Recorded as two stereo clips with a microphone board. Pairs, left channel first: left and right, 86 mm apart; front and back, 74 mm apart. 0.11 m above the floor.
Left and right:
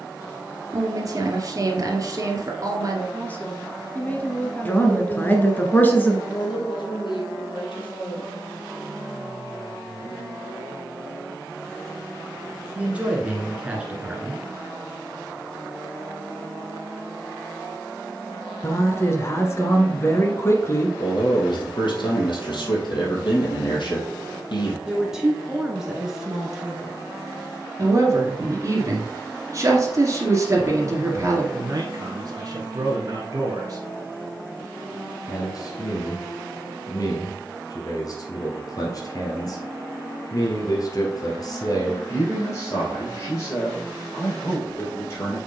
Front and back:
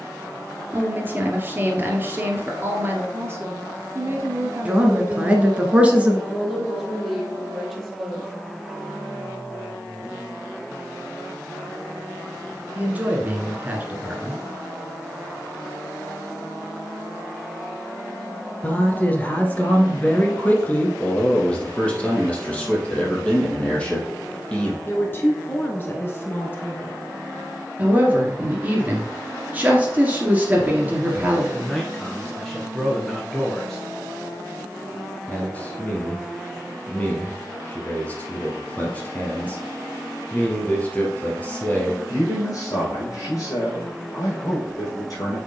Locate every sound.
0.7 s a woman speaking: 125° right, 1.9 m
3.1 s a woman speaking: 150° left, 1.5 m
4.7 s a woman speaking: 130° left, 1.4 m
6.3 s a woman speaking: 90° left, 2.5 m
12.8 s a man speaking: 145° right, 1.7 m
18.6 s a man speaking: 55° left, 1.5 m
21.0 s a man speaking: 75° left, 3 m
24.9 s a woman speaking: 15° right, 1.2 m
27.8 s a woman speaking: 120° right, 2 m
31.5 s a man speaking: 85° right, 1.4 m
35.3 s a man speaking: 65° left, 2.0 m
42.1 s a man speaking: 35° left, 4.5 m